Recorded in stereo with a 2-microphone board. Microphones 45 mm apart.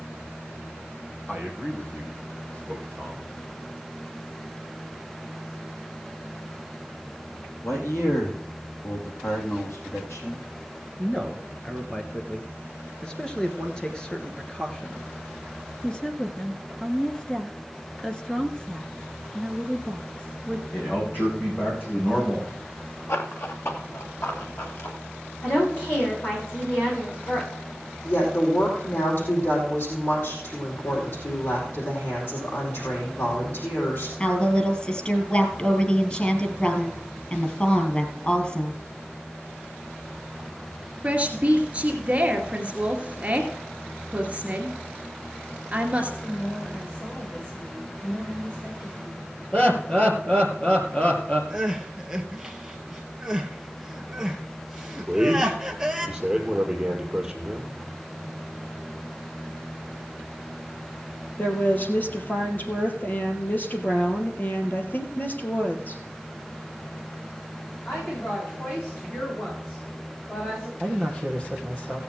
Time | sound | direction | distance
1.3 | a man speaking | 40° left (ahead or behind) | 3.5 m
7.6 | a man speaking | 65° left (ahead or behind) | 3.5 m
11.0 | a man speaking | 20° left (ahead or behind) | 1.3 m
15.8 | a woman speaking | 20° left (ahead or behind) | 1.3 m
20.7 | a man speaking | 45° left (ahead or behind) | 7.5 m
23.1 | running footsteps | 60° left (ahead or behind) | 1.9 m
25.4 | a woman speaking | 50° left (ahead or behind) | 8.5 m
28.0 | a woman speaking | 55° left (ahead or behind) | 4.5 m
34.2 | a woman speaking | 25° left (ahead or behind) | 2.5 m
41.0 | a woman speaking | 30° right (ahead or behind) | 2 m
46.2 | a woman speaking | 30° left (ahead or behind) | 7 m
49.5 | laughter | 30° left (ahead or behind) | 2.5 m
51.5 | crying | 10° right (ahead or behind) | 1.2 m
55.1 | a man speaking | 15° right (ahead or behind) | 2.5 m
61.4 | a woman speaking | 45° left (ahead or behind) | 2 m
67.8 | a woman speaking | 40° left (ahead or behind) | 9 m
70.8 | a man speaking | 25° left (ahead or behind) | 2.5 m